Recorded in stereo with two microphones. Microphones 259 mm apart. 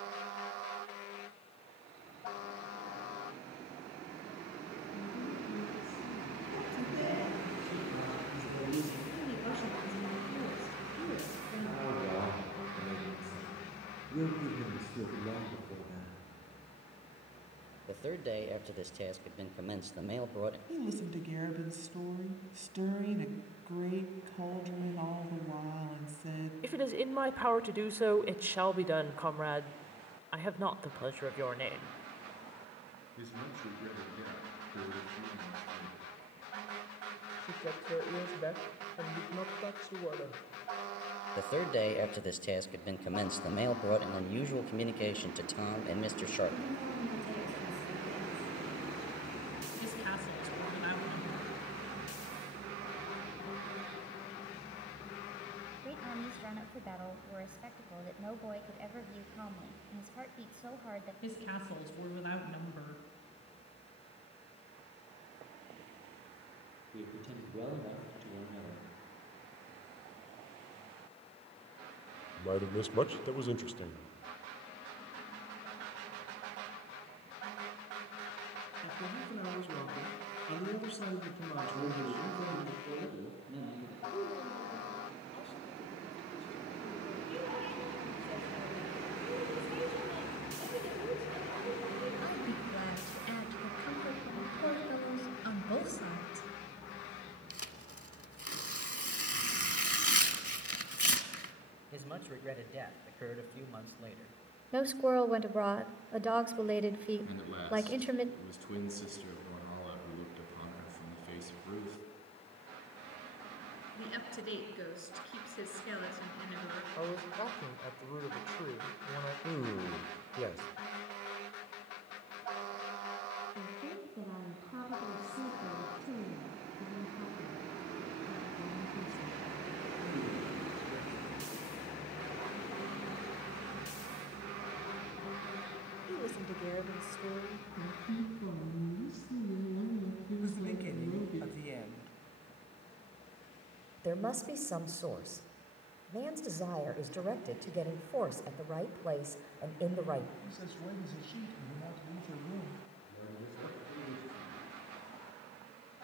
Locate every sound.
4.9 s a woman speaking: 55° left (ahead or behind), 4.5 m
6.5 s a man speaking: 80° right, 7.5 m
9.1 s a woman speaking: 25° left (ahead or behind), 5.5 m
11.6 s a man speaking: 10° left (ahead or behind), 5.5 m
17.9 s a man speaking: 25° right (ahead or behind), 0.9 m
20.7 s a woman speaking: 25° right (ahead or behind), 2.5 m
26.6 s a woman speaking: 10° right (ahead or behind), 0.8 m
33.2 s a man speaking: 60° right (ahead or behind), 5.5 m
37.4 s a woman speaking: 15° left (ahead or behind), 1.4 m
41.4 s a man speaking: 30° left (ahead or behind), 1.0 m
46.5 s a woman speaking: 25° right (ahead or behind), 10 m
49.8 s a woman speaking: 60° left (ahead or behind), 2.5 m
55.8 s a woman speaking: 5° right (ahead or behind), 1.4 m
61.2 s a woman speaking: 50° left (ahead or behind), 1.6 m
66.9 s a man speaking: 25° right (ahead or behind), 9.5 m
72.4 s a man speaking: 20° left (ahead or behind), 1.1 m
78.8 s a man speaking: 20° left (ahead or behind), 4.5 m
81.7 s a man speaking: 20° right (ahead or behind), 4.5 m
84.0 s a woman speaking: 20° left (ahead or behind), 8.5 m
87.3 s a woman speaking: 25° right (ahead or behind), 9.5 m
92.2 s a woman speaking: 55° left (ahead or behind), 2 m
97.5 s tearing paper: 60° left (ahead or behind), 1.3 m
101.9 s a man speaking: 5° right (ahead or behind), 1.9 m
104.7 s a woman speaking: 5° right (ahead or behind), 1.0 m
107.2 s a man speaking: 55° left (ahead or behind), 3.5 m
114.0 s a woman speaking: 50° left (ahead or behind), 3.5 m
116.9 s a man speaking: 20° left (ahead or behind), 1.2 m
119.4 s a man speaking: 10° left (ahead or behind), 1.0 m
123.5 s a woman speaking: 15° right (ahead or behind), 3 m
130.0 s a man speaking: 45° right (ahead or behind), 6 m
136.1 s a woman speaking: 25° left (ahead or behind), 1.5 m
137.8 s a woman speaking: 50° left (ahead or behind), 2.5 m
140.4 s a woman speaking: 10° left (ahead or behind), 1.9 m
144.0 s a woman speaking: 10° right (ahead or behind), 1.7 m
150.4 s a man speaking: 20° left (ahead or behind), 2.5 m
153.0 s a man speaking: 80° left, 6 m